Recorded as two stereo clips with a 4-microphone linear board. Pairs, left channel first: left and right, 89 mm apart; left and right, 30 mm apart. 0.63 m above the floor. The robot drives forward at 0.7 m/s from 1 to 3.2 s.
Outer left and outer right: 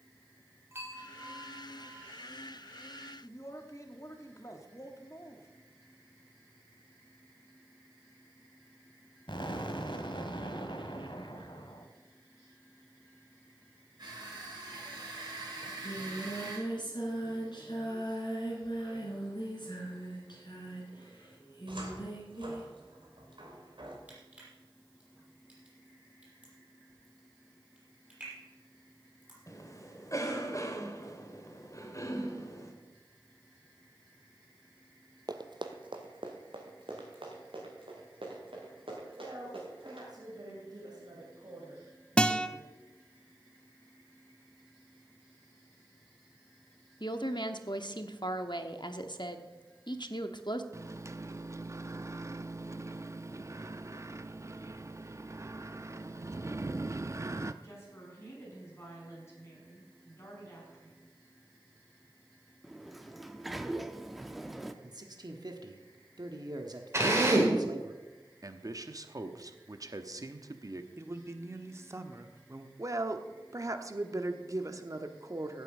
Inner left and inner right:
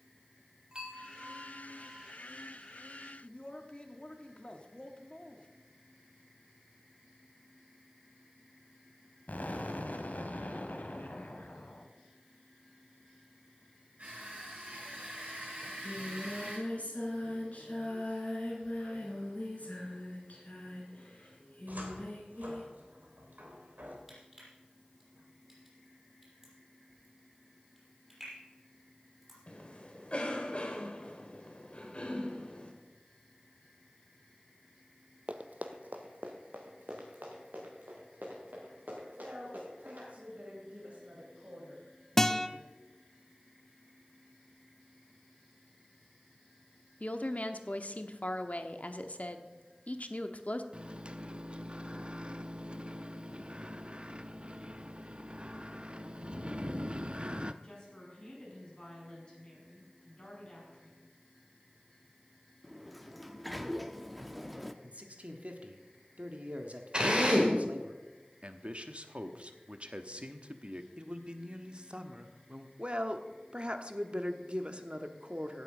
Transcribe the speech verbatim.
The European working class won't know. You're my sunshine, my only sunshine. You make me. The older man's voice seemed far away as it said, each new explosion. Jesper handed his violin to Mary and darted after him. In sixteen fifty, thirty years after slavery. Ambitious hopes which had seemed to be a... It will be nearly summer when... Well, perhaps you would better give us another quarter.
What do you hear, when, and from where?
0.7 s a bell: 30° right (ahead or behind), 2 m; by 2.0 s 40° right (ahead or behind), 1.7 m
3.2 s a man speaking: 35° left (ahead or behind), 1.3 m
9.3 s an explosion: 65° left (ahead or behind), 1.4 m
14.0 s crushing: 55° right (ahead or behind), 7.5 m
15.6 s singing: 55° left (ahead or behind), 3.5 m
21.7 s a cupboard door: 70° right (ahead or behind), 3 m
24.1 s crushing: 15° right (ahead or behind), 5.5 m
29.5 s a cough: 35° left (ahead or behind), 2 m
35.3 s running footsteps: 50° right (ahead or behind), 0.9 m; by 40.0 s 75° right (ahead or behind), 7.5 m
39.1 s a woman speaking: 50° right (ahead or behind), 3 m
42.2 s a guitar: 10° left (ahead or behind), 0.5 m
47.0 s a woman speaking: 55° left (ahead or behind), 1.0 m
50.7 s a microwave: 35° right (ahead or behind), 0.5 m
57.6 s a woman speaking: 30° left (ahead or behind), 6 m
62.6 s a sliding door: centre (ahead or behind), 0.7 m
64.8 s a man speaking: 50° right (ahead or behind), 1.2 m
66.9 s a drill: 30° right (ahead or behind), 2.5 m
68.4 s a man speaking: 40° right (ahead or behind), 0.9 m
71.0 s a man speaking: 30° right (ahead or behind), 1.1 m
72.8 s a woman speaking: 40° right (ahead or behind), 0.9 m